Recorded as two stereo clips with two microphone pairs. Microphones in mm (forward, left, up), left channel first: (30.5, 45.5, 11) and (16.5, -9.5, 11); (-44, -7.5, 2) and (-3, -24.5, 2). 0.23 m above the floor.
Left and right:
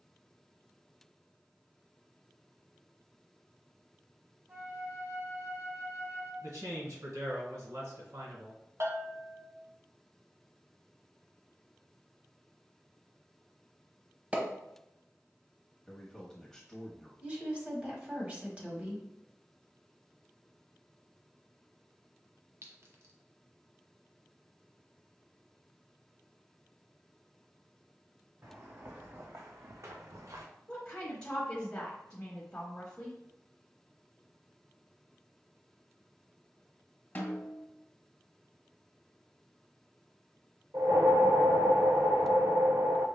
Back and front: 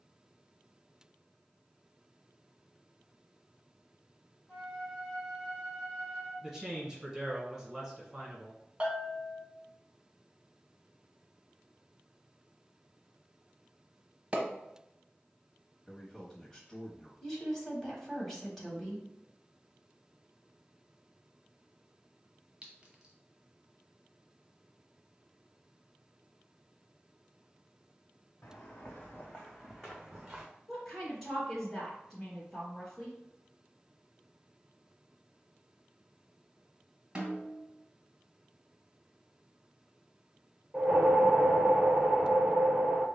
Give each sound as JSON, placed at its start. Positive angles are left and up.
{"t": 4.5, "sound": "a flute", "azimuth_deg": -130, "distance_m": 1.8}
{"t": 6.4, "sound": "a man speaking", "azimuth_deg": -110, "distance_m": 2.0}
{"t": 8.8, "sound": "a bell", "azimuth_deg": -90, "distance_m": 0.9}
{"t": 14.3, "sound": "a pop", "azimuth_deg": -60, "distance_m": 0.8}
{"t": 15.9, "sound": "a man speaking", "azimuth_deg": 125, "distance_m": 0.9}
{"t": 17.2, "sound": "a woman speaking", "azimuth_deg": -130, "distance_m": 1.2}
{"t": 22.6, "sound": "a clink", "azimuth_deg": -90, "distance_m": 1.0}
{"t": 28.4, "sound": "footsteps", "azimuth_deg": -160, "distance_m": 1.2}
{"t": 30.7, "sound": "a woman speaking", "azimuth_deg": 105, "distance_m": 1.2}
{"t": 37.1, "sound": "a snare drum", "azimuth_deg": 40, "distance_m": 1.2}
{"t": 40.7, "sound": "a whoosh", "azimuth_deg": -95, "distance_m": 0.7}